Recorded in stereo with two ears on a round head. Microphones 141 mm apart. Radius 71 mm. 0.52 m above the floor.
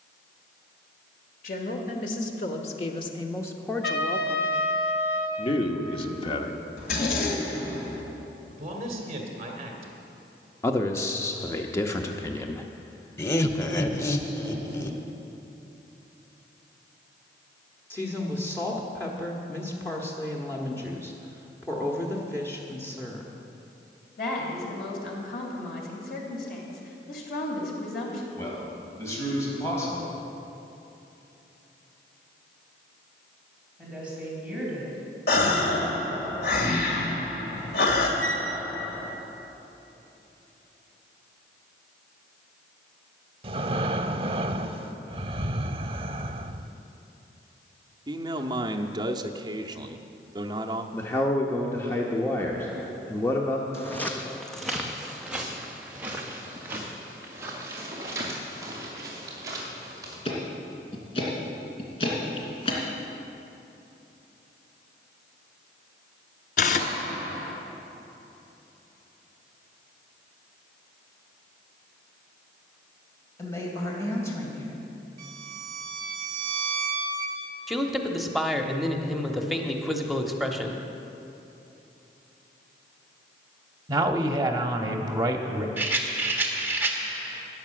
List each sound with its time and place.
1.4 s a woman speaking: 65° left (ahead or behind), 1.9 m; by 4.6 s 20° right (ahead or behind), 1.1 m
3.8 s a trumpet: 70° left (ahead or behind), 1.9 m
5.4 s a man speaking: 35° left (ahead or behind), 0.9 m
6.8 s a zipper: 65° left (ahead or behind), 2 m
8.5 s a man speaking: 40° right (ahead or behind), 1.8 m
10.6 s a man speaking: 20° left (ahead or behind), 0.6 m
13.2 s laughter: 25° left (ahead or behind), 1.5 m
17.9 s a woman speaking: 15° left (ahead or behind), 1.2 m
24.2 s a woman speaking: 70° left (ahead or behind), 3 m
28.4 s a man speaking: 20° left (ahead or behind), 3.5 m
33.8 s a woman speaking: 10° right (ahead or behind), 4 m
35.3 s a gasp: 65° left (ahead or behind), 2 m
38.2 s a squeak: 5° left (ahead or behind), 0.9 m
43.4 s breathing: 35° right (ahead or behind), 0.6 m
48.1 s a man speaking: 25° right (ahead or behind), 0.7 m
50.9 s a man speaking: 15° left (ahead or behind), 0.9 m
53.7 s footsteps: 15° left (ahead or behind), 1.0 m; by 60.1 s 25° right (ahead or behind), 4 m
60.2 s ticking: 35° left (ahead or behind), 2.5 m
66.6 s tearing paper: 60° left (ahead or behind), 1.3 m
73.4 s a woman speaking: 20° left (ahead or behind), 2.5 m
75.2 s a violin: 45° right (ahead or behind), 1.9 m
77.7 s a man speaking: centre (ahead or behind), 1.0 m
83.9 s a man speaking: 20° right (ahead or behind), 0.8 m
85.8 s a rattle: 15° right (ahead or behind), 1.3 m